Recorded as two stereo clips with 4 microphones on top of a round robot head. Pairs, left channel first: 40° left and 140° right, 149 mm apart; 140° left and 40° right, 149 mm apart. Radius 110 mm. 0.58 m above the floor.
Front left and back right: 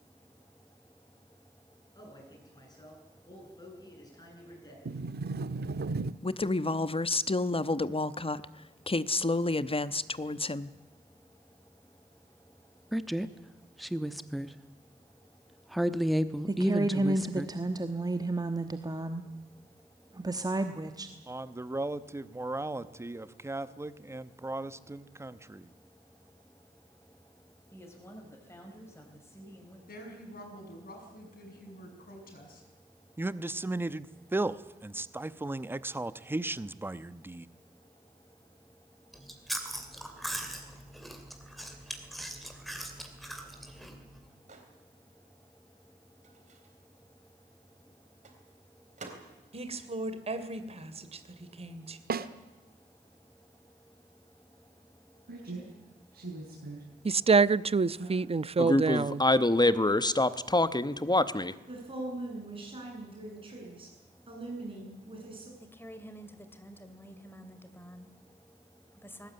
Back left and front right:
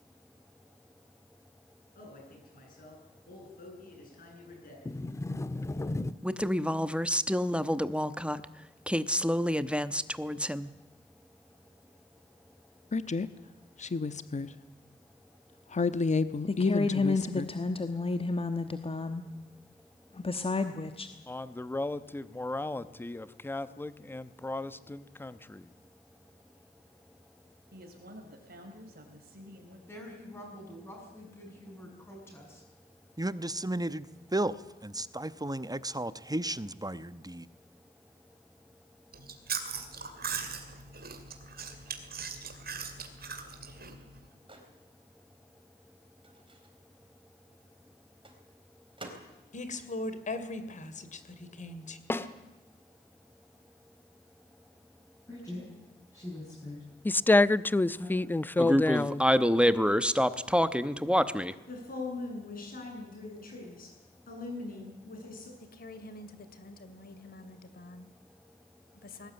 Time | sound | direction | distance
1.9 | a man speaking | 105° left | 8.5 m
4.8 | a sliding door | 150° right | 0.7 m
6.2 | a woman speaking | 35° left | 0.8 m
12.9 | a woman speaking | 130° left | 0.9 m
16.5 | a woman speaking | 170° left | 1.2 m
21.3 | a man speaking | 175° right | 1.0 m
27.7 | a woman speaking | 30° right | 4.5 m
29.9 | a woman speaking | 65° left | 6.5 m
33.2 | a man speaking | 75° right | 0.8 m
39.1 | chewing | 50° right | 2.5 m
44.5 | a microwave | 100° right | 4 m
49.5 | a woman speaking | 175° left | 2.5 m
52.1 | a snare drum | 145° right | 1.1 m
55.3 | a woman speaking | 150° right | 7.5 m
57.0 | a woman speaking | 150° right | 0.7 m
58.6 | a man speaking | 35° left | 1.0 m
61.7 | a woman speaking | 165° left | 9 m
65.6 | a woman speaking | 115° left | 2.5 m